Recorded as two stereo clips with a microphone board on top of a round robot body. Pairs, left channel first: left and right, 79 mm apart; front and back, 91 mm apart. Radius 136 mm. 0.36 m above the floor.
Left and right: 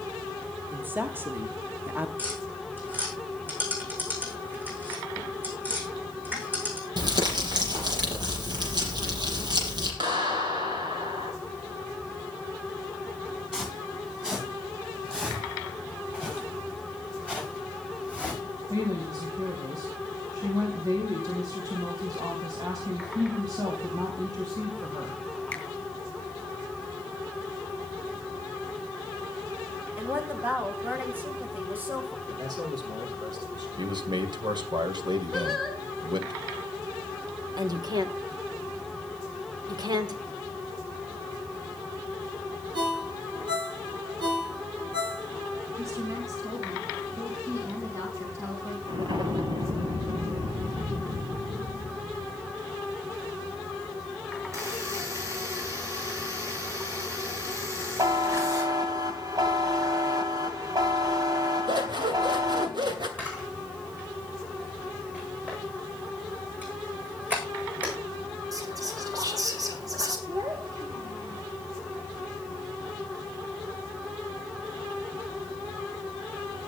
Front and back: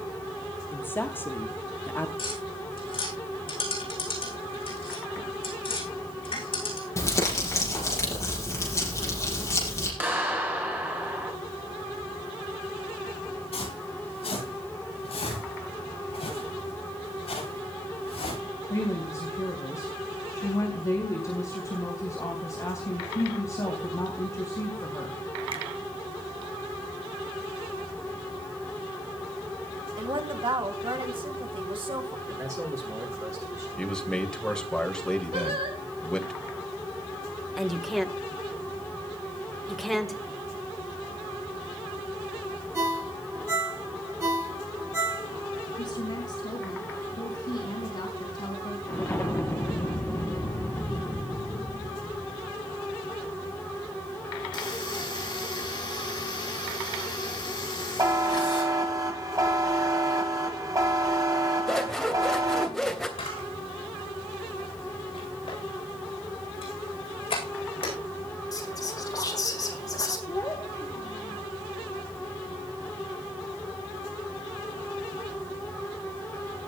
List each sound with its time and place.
0.7 s a woman speaking: 50° right, 1.3 m
2.2 s tapping: 20° right, 9 m
7.0 s crumpling: 60° right, 6 m
10.0 s a clap: 110° right, 4 m
13.5 s footsteps: 10° right, 8.5 m; by 18.4 s 15° right, 11 m
18.7 s a woman speaking: 55° right, 3.5 m
25.5 s a finger snap: 165° left, 3 m
30.0 s a woman speaking: 155° right, 3 m
32.3 s a man speaking: 125° right, 7 m
33.8 s a man speaking: 80° right, 2.5 m
35.3 s singing: 175° left, 2 m
37.6 s a woman speaking: 90° right, 2 m
42.7 s a ringtone: 120° right, 6 m
45.8 s a woman speaking: 40° right, 4 m
48.9 s an explosion: 65° right, 3 m
54.5 s a buzzer: 40° right, 7 m
58.0 s a buzzer: 130° right, 2 m
61.7 s scissors: 85° right, 3 m
63.2 s a camera shutter: 20° right, 8.5 m
68.5 s whispering: 50° right, 5 m
70.3 s a child speaking: 55° right, 1.5 m